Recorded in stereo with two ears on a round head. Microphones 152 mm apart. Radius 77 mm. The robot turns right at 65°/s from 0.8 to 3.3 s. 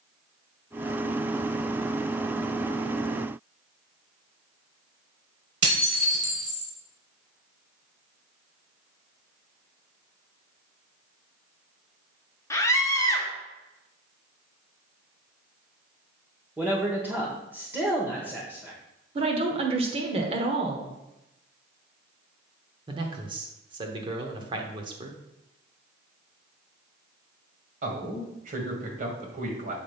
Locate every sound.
5.6 s dishes clattering: 45° right (ahead or behind), 3.5 m
12.5 s a scream: 20° left (ahead or behind), 1.2 m
16.6 s a man speaking: 10° right (ahead or behind), 1.2 m
19.1 s a woman speaking: 35° right (ahead or behind), 1.2 m
22.9 s a man speaking: 30° right (ahead or behind), 1.2 m
27.8 s a man speaking: 50° right (ahead or behind), 2 m